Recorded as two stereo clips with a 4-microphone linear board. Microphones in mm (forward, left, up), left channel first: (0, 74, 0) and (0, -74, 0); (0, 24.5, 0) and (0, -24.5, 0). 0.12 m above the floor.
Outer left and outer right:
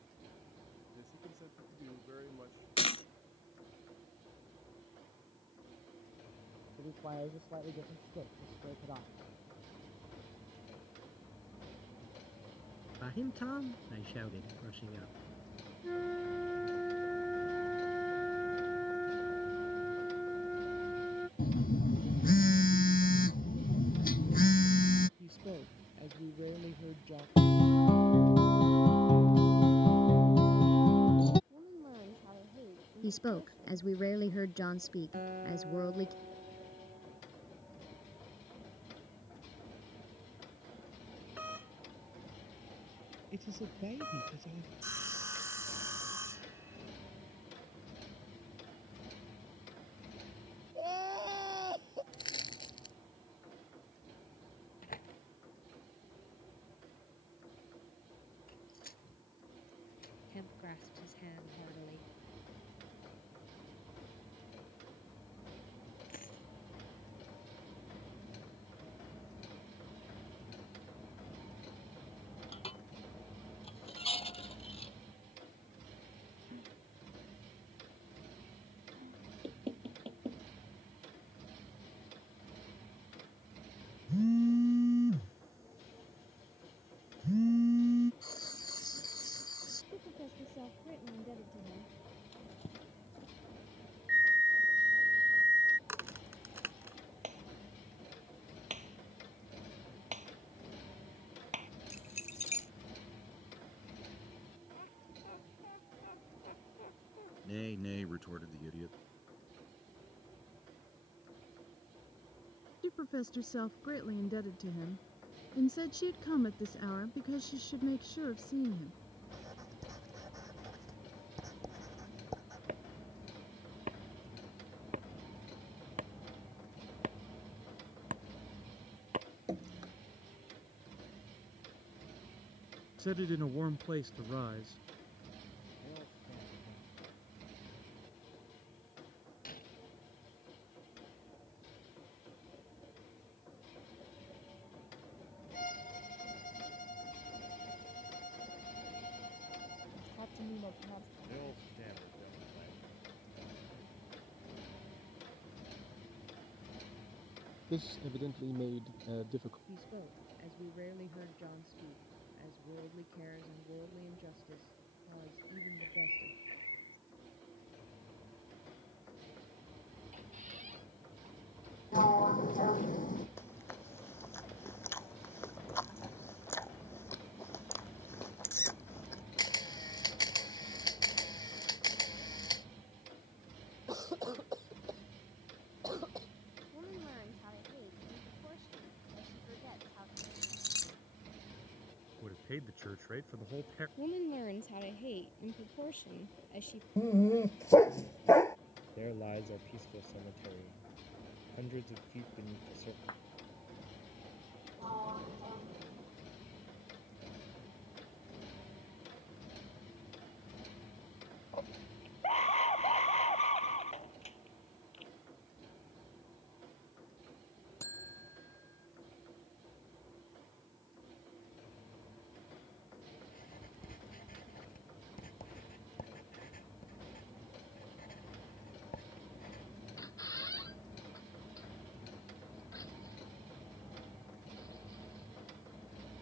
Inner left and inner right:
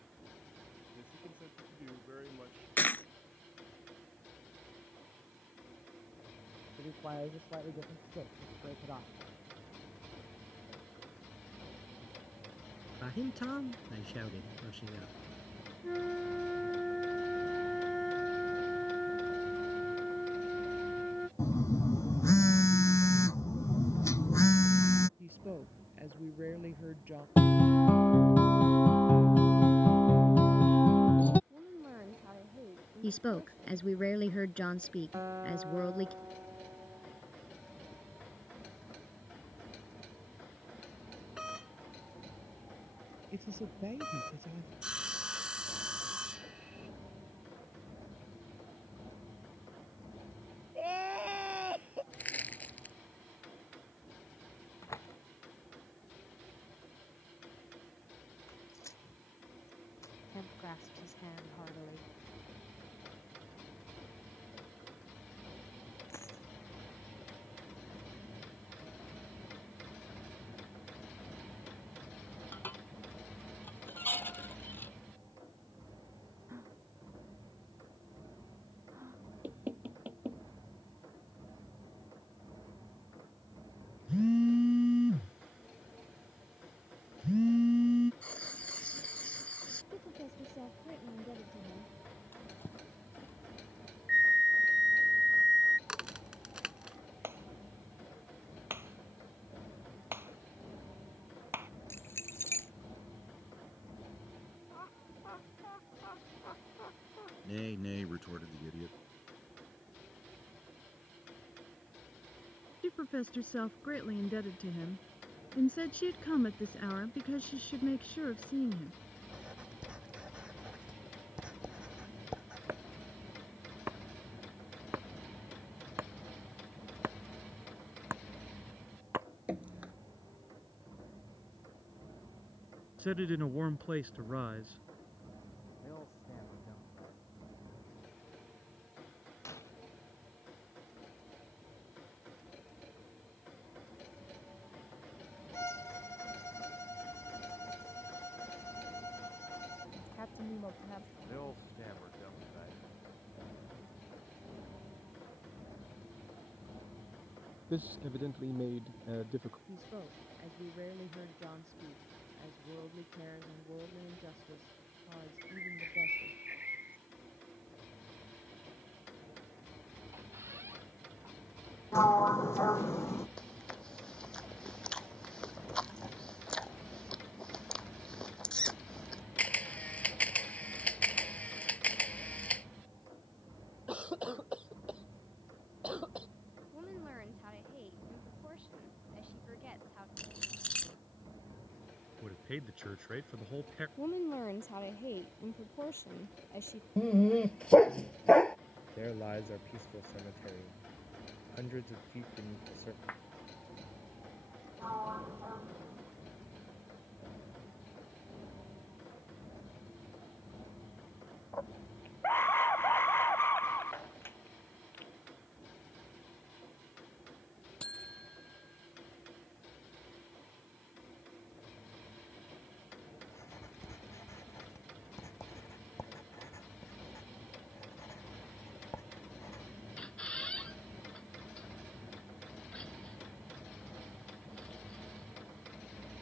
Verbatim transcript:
Yes, he consented to do very much. It requires a slightly different stick to scrape it off. By him, Tom? I shouted, rushing up. He spoke, as we rarely heard Jock. Woman learns how to hate. He spoke, as we rarely heard John speak, as worldly... It is a baby because I... Kemp grasped his hand heartily. You professed yourself greatly indebted to him. Nay, nay, retorted the idiot. She professed herself greatly indebted to him, and said she had come at this hour because she should make sure of seeing him. Set it in a warm place to rise. They all staggered outside. Is Captain Nemo Kemp? They all stammered outside. This evidently made uh, difficult. He spoke, as we rarely heard John speak, as worldly cares and worldly injustice cause even the best of... Woman learns how to hate in proportion as she forgets how to... Would have paid the church rate for the whole pair. Woman learns how to hate in proportion as she... There lies our peaceful cemetery, hundreds of feet beneath the surface.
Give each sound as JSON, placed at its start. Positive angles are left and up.
{"t": 0.9, "sound": "a man speaking", "side_deg": -25}
{"t": 2.8, "sound": "a dropped coin", "side_deg": 40}
{"t": 6.8, "sound": "a man speaking", "side_deg": -35}
{"t": 13.0, "sound": "a man speaking", "side_deg": 10}
{"t": 15.8, "sound": "a flute", "side_deg": 0}
{"t": 21.4, "sound": "a phone buzzing", "side_deg": 80}
{"t": 25.2, "sound": "a woman speaking", "side_deg": -40}
{"t": 27.4, "sound": "a guitar", "side_deg": 35}
{"t": 31.5, "sound": "a woman speaking", "side_deg": -35}
{"t": 33.0, "sound": "a woman speaking", "side_deg": 25}
{"t": 35.1, "sound": "a guitar", "side_deg": -75}
{"t": 41.4, "sound": "a doorbell", "side_deg": -15}
{"t": 43.3, "sound": "a man speaking", "side_deg": -55}
{"t": 44.8, "sound": "sawing", "side_deg": -20}
{"t": 50.8, "sound": "crying", "side_deg": -30}
{"t": 52.1, "sound": "crushing", "side_deg": 35}
{"t": 54.8, "sound": "a door slam", "side_deg": 70}
{"t": 58.5, "sound": "footsteps", "side_deg": 85}
{"t": 60.3, "sound": "a woman speaking", "side_deg": 85}
{"t": 66.1, "sound": "a dropped coin", "side_deg": 70}
{"t": 72.5, "sound": "dishes clattering", "side_deg": 40}
{"t": 76.5, "sound": "a gasp", "side_deg": -65}
{"t": 79.4, "sound": "knocking", "side_deg": -40}
{"t": 84.1, "sound": "a phone buzzing", "side_deg": -20}
{"t": 88.2, "sound": "writing", "side_deg": 30}
{"t": 89.9, "sound": "a woman speaking", "side_deg": 0}
{"t": 92.3, "sound": "a drawer", "side_deg": 45}
{"t": 94.1, "sound": "a flute", "side_deg": -5}
{"t": 95.9, "sound": "a crack", "side_deg": -15}
{"t": 97.2, "sound": "a clap", "side_deg": -55}
{"t": 101.9, "sound": "keys jangling", "side_deg": 55}
{"t": 104.7, "sound": "laughter", "side_deg": 65}
{"t": 107.4, "sound": "a man speaking", "side_deg": 0}
{"t": 112.8, "sound": "a woman speaking", "side_deg": 30}
{"t": 119.3, "sound": "writing", "side_deg": -25}
{"t": 122.7, "sound": "chopping", "side_deg": -60}
{"t": 129.5, "sound": "dripping", "side_deg": -30}
{"t": 133.0, "sound": "a man speaking", "side_deg": -30}
{"t": 135.8, "sound": "a man speaking", "side_deg": 70}
{"t": 139.4, "sound": "breaking glass", "side_deg": 75}
{"t": 145.5, "sound": "a violin", "side_deg": 65}
{"t": 150.0, "sound": "a woman speaking", "side_deg": 40}
{"t": 151.3, "sound": "a man speaking", "side_deg": 80}
{"t": 157.7, "sound": "a man speaking", "side_deg": -35}
{"t": 159.7, "sound": "a woman speaking", "side_deg": -85}
{"t": 165.4, "sound": "a bird", "side_deg": -35}
{"t": 170.1, "sound": "a squeak", "side_deg": -55}
{"t": 171.9, "sound": "a sliding door", "side_deg": 70}
{"t": 173.4, "sound": "chewing", "side_deg": 15}
{"t": 179.4, "sound": "a camera shutter", "side_deg": 30}
{"t": 183.9, "sound": "a cough", "side_deg": -25}
{"t": 186.7, "sound": "a woman speaking", "side_deg": -25}
{"t": 190.2, "sound": "keys jangling", "side_deg": 25}
{"t": 192.2, "sound": "a man speaking", "side_deg": -20}
{"t": 194.0, "sound": "a woman speaking", "side_deg": 65}
{"t": 197.0, "sound": "a dog barking", "side_deg": 20}
{"t": 199.0, "sound": "a man speaking", "side_deg": 55}
{"t": 203.1, "sound": "a clap", "side_deg": 30}
{"t": 204.8, "sound": "a sliding door", "side_deg": -45}
{"t": 211.5, "sound": "a scream", "side_deg": 50}
{"t": 217.8, "sound": "a buzzer", "side_deg": 20}
{"t": 223.3, "sound": "writing", "side_deg": 70}
{"t": 230.0, "sound": "a squeak", "side_deg": 25}